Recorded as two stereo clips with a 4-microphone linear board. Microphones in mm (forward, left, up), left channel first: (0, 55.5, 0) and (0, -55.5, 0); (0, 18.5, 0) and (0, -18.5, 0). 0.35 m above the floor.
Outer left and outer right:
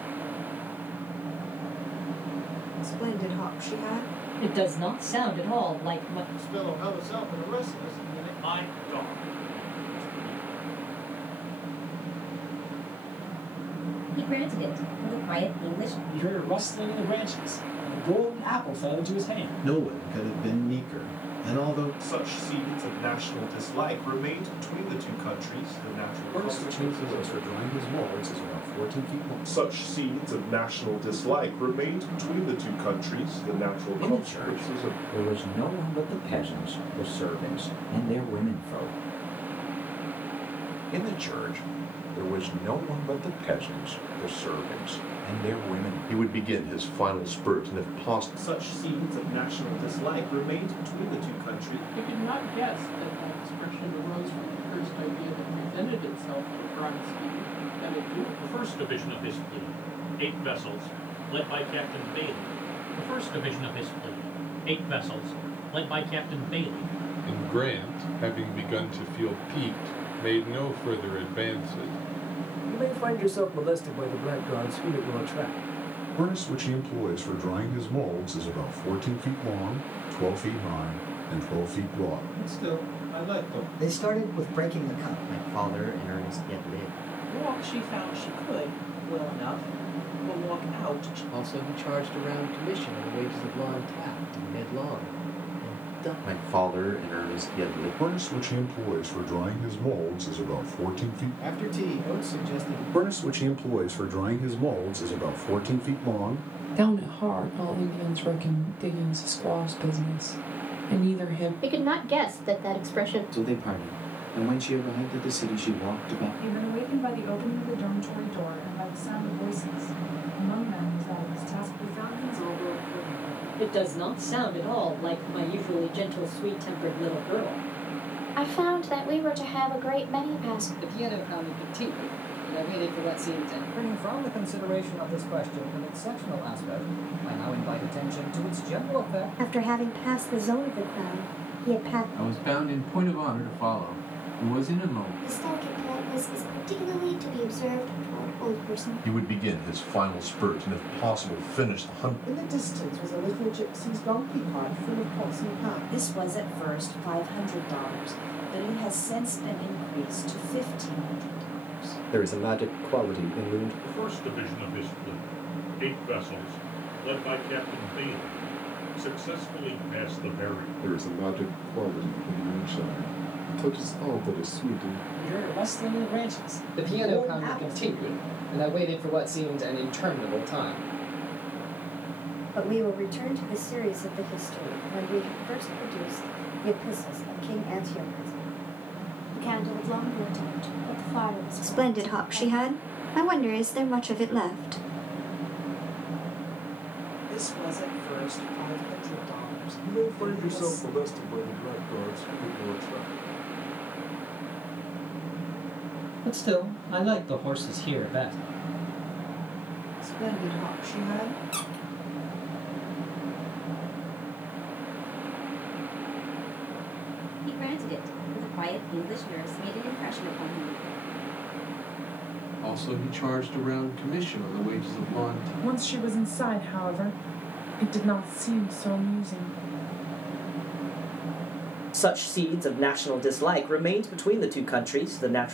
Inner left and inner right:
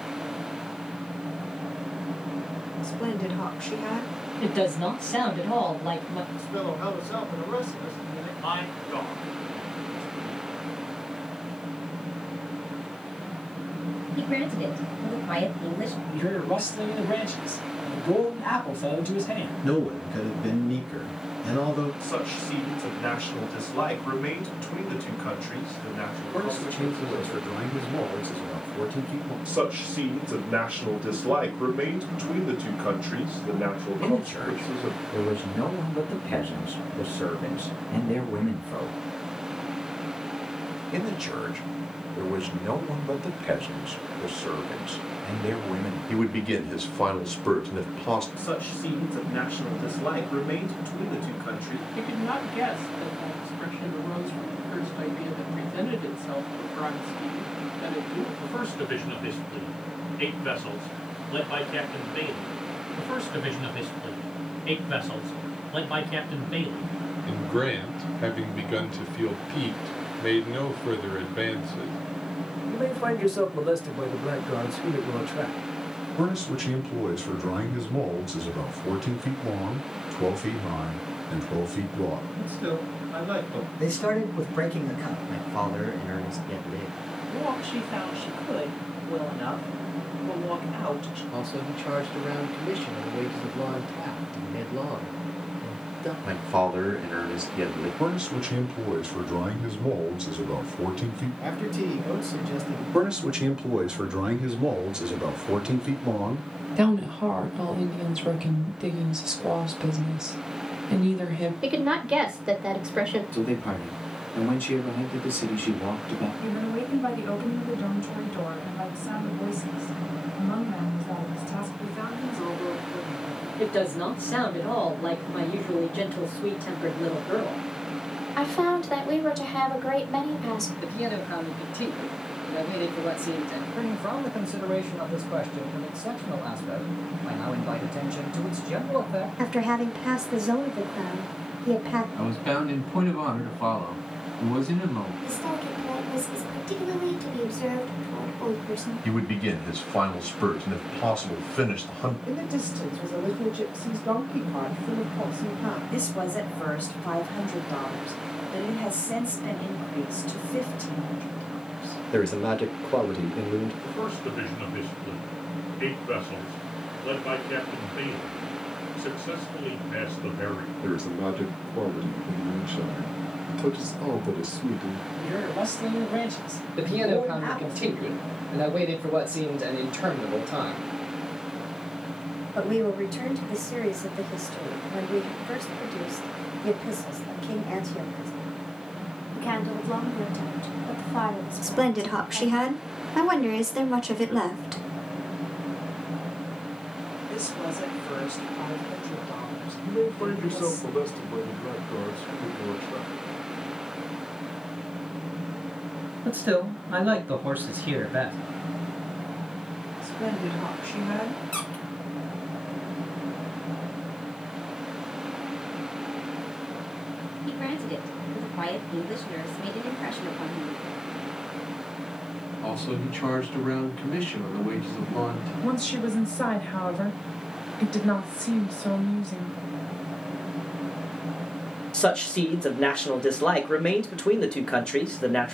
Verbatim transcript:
Splendid hawk she had. It does not sound at all like what this fellow held us up, and the rest of us didn't mind at all. He granted it with a quiet English. We heard a rustling in the branches, and a golden apple fell into his hand. No one could have been meeker. And although such seeds of national dislike remained between the two countries, the natural consequences for Glenwood Walls is about fourteen feet long. Such seeds of national dislike remained between the two countries, the natural consequences of... There was no one but the peasants, the servants, and their womenfolk. In the church, there was no one but the peasants, the servants, and their women. He would begin his final spurt, and if possible, such seeds of national dislike remained between the two countries. He could not guess that that expression arose from the first idea that presented itself to Brian's scheme, that it would. The first division of this fleet, eight vessels, led by Captain Bailey. The first division of this fleet, eight vessels, led by Captain Bailey. And Grant, having begun to feel piqued, made no further advances. You may find yourself molested by the blackguards whom it will attract. The furnace which he employs for drying his molds is about fourteen feet long, twelve feet high, and twelve feet broad. But still, I like them. They started with breaking the cup, like Father and Ernest yet lived. Walk she found she could, well enough, but walk out. Also, he charged a round commission on the wages of Lon Taft and Ned Long. Like Father and Ernest yet lived. The furnace which he employs for drying his molds is about fourteen feet. After tea, Oates suggested the furnace which he employs for drying his molds is about fourteen feet long. Down at heart, all Indians reckon digging's a squaw's business, and neither him. They could not guess that that expression. So they parted, and when she arrived at the city, she walked about. They were awakened by the opening of the dormitory door and by the sound of voices. Among them was that of his task. We found control over. It does not sound at all like my usually gentle, sweet-tempered little girl. I found that we were to have a great many passengers. The piano pounded continued, and I waited for what seemed to. Turning from the consideration of this question to an exceptional aspect, I now invite attention to its general effect. After having passed the zone of the cloud, he had passed. I was bound in point of honor to follow, and was in a moment. His delicate politeness is particularly to be observed toward old person. He would begin his final spurt, and if possible, finish the hunt. In the distance was a little gypsy's donkey cart full of pots and pans. This was at first five hundred dollars, but it has since been increased to fifteen hundred dollars. There is a magic quality in Lund. The first division of this fleet, eight vessels, led by Captain Bailey, successfully passed the Mary. There is a magic quality in moonshine. It touches all that is sweet and... We heard a rustling in the branches. The piano pounding continued, and I waited for what seemed an interminable time. But we will return to the series of the history when we had first produced the epistles of King Antiochus. The candle was long burnt out, but the fire was... Splendid hawk she had. I wonder, is there much of it left? This was at first five hundred dollars. You may find yourself molested by the blackguards who will attract. But still, I like the horses here best. Splendid hawk she had. He granted it, but the quiet English nurse made an impression upon him. Also, he charged a round commission on the wages of Lon. Once she was inside, however, it did not seem so amusing. Such seeds of national dislike remained between the two countries, the natural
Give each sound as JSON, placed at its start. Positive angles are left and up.
{"t": 2.8, "sound": "a woman speaking", "side_deg": 25, "distance_m": 0.8}
{"t": 4.4, "sound": "a woman speaking", "side_deg": 25, "distance_m": 3.5}
{"t": 6.3, "sound": "a man speaking", "side_deg": 55, "distance_m": 3.5}
{"t": 8.4, "sound": "a man speaking", "side_deg": 65, "distance_m": 2.5}
{"t": 14.2, "sound": "a woman speaking", "side_deg": 25, "distance_m": 2.5}
{"t": 16.1, "sound": "a man speaking", "side_deg": 50, "distance_m": 2.0}
{"t": 19.6, "sound": "a man speaking", "side_deg": 10, "distance_m": 1.9}
{"t": 22.0, "sound": "a man speaking", "side_deg": 40, "distance_m": 3.0}
{"t": 26.3, "sound": "a man speaking", "side_deg": 50, "distance_m": 1.5}
{"t": 29.4, "sound": "a man speaking", "side_deg": -25, "distance_m": 1.5}
{"t": 34.0, "sound": "a man speaking", "side_deg": 55, "distance_m": 2.0}
{"t": 40.9, "sound": "a man speaking", "side_deg": -5, "distance_m": 1.0}
{"t": 46.1, "sound": "a man speaking", "side_deg": 10, "distance_m": 1.0}
{"t": 48.4, "sound": "a man speaking", "side_deg": 45, "distance_m": 3.0}
{"t": 52.0, "sound": "a woman speaking", "side_deg": 45, "distance_m": 3.0}
{"t": 58.4, "sound": "a man speaking", "side_deg": 35, "distance_m": 3.0}
{"t": 63.0, "sound": "a man speaking", "side_deg": -10, "distance_m": 1.4}
{"t": 67.3, "sound": "a man speaking", "side_deg": 10, "distance_m": 1.2}
{"t": 72.7, "sound": "a man speaking", "side_deg": 0, "distance_m": 1.1}
{"t": 76.2, "sound": "a man speaking", "side_deg": -10, "distance_m": 1.4}
{"t": 82.4, "sound": "a man speaking", "side_deg": -50, "distance_m": 1.6}
{"t": 83.8, "sound": "a man speaking", "side_deg": 30, "distance_m": 3.5}
{"t": 85.3, "sound": "a man speaking", "side_deg": 5, "distance_m": 0.8}
{"t": 87.2, "sound": "a woman speaking", "side_deg": 5, "distance_m": 1.6}
{"t": 91.3, "sound": "a man speaking", "side_deg": 5, "distance_m": 1.2}
{"t": 96.2, "sound": "a man speaking", "side_deg": -15, "distance_m": 1.0}
{"t": 98.0, "sound": "a man speaking", "side_deg": -10, "distance_m": 0.9}
{"t": 101.4, "sound": "a man speaking", "side_deg": 5, "distance_m": 1.9}
{"t": 102.9, "sound": "a man speaking", "side_deg": -20, "distance_m": 0.8}
{"t": 106.8, "sound": "a woman speaking", "side_deg": -20, "distance_m": 1.0}
{"t": 111.6, "sound": "a woman speaking", "side_deg": -20, "distance_m": 0.9}
{"t": 113.3, "sound": "a man speaking", "side_deg": 55, "distance_m": 3.0}
{"t": 116.4, "sound": "a woman speaking", "side_deg": 60, "distance_m": 3.5}
{"t": 121.8, "sound": "a woman speaking", "side_deg": 55, "distance_m": 3.0}
{"t": 123.6, "sound": "a woman speaking", "side_deg": 45, "distance_m": 3.0}
{"t": 128.4, "sound": "a woman speaking", "side_deg": 10, "distance_m": 1.5}
{"t": 130.8, "sound": "a man speaking", "side_deg": 65, "distance_m": 3.0}
{"t": 133.8, "sound": "a man speaking", "side_deg": -20, "distance_m": 1.3}
{"t": 139.4, "sound": "a woman speaking", "side_deg": -15, "distance_m": 0.9}
{"t": 142.2, "sound": "a man speaking", "side_deg": 20, "distance_m": 2.0}
{"t": 145.2, "sound": "a woman speaking", "side_deg": 30, "distance_m": 3.0}
{"t": 149.0, "sound": "a man speaking", "side_deg": 30, "distance_m": 1.9}
{"t": 152.3, "sound": "a woman speaking", "side_deg": -30, "distance_m": 2.0}
{"t": 155.9, "sound": "a woman speaking", "side_deg": 45, "distance_m": 2.0}
{"t": 162.1, "sound": "a man speaking", "side_deg": 25, "distance_m": 0.9}
{"t": 163.8, "sound": "a man speaking", "side_deg": 60, "distance_m": 3.0}
{"t": 170.8, "sound": "a man speaking", "side_deg": -10, "distance_m": 1.4}
{"t": 175.2, "sound": "a man speaking", "side_deg": 30, "distance_m": 2.0}
{"t": 176.8, "sound": "a man speaking", "side_deg": -20, "distance_m": 1.2}
{"t": 182.6, "sound": "a woman speaking", "side_deg": 15, "distance_m": 1.6}
{"t": 189.3, "sound": "a woman speaking", "side_deg": 60, "distance_m": 2.5}
{"t": 191.6, "sound": "a woman speaking", "side_deg": -10, "distance_m": 0.8}
{"t": 197.3, "sound": "a woman speaking", "side_deg": 45, "distance_m": 3.0}
{"t": 199.8, "sound": "a man speaking", "side_deg": 30, "distance_m": 1.0}
{"t": 206.2, "sound": "a man speaking", "side_deg": -55, "distance_m": 1.7}
{"t": 210.0, "sound": "a woman speaking", "side_deg": 50, "distance_m": 2.5}
{"t": 211.5, "sound": "a squeak", "side_deg": 50, "distance_m": 2.0}
{"t": 217.4, "sound": "a woman speaking", "side_deg": 25, "distance_m": 2.5}
{"t": 222.6, "sound": "a man speaking", "side_deg": 35, "distance_m": 3.0}
{"t": 225.6, "sound": "a woman speaking", "side_deg": 25, "distance_m": 1.7}
{"t": 231.9, "sound": "a man speaking", "side_deg": 25, "distance_m": 0.8}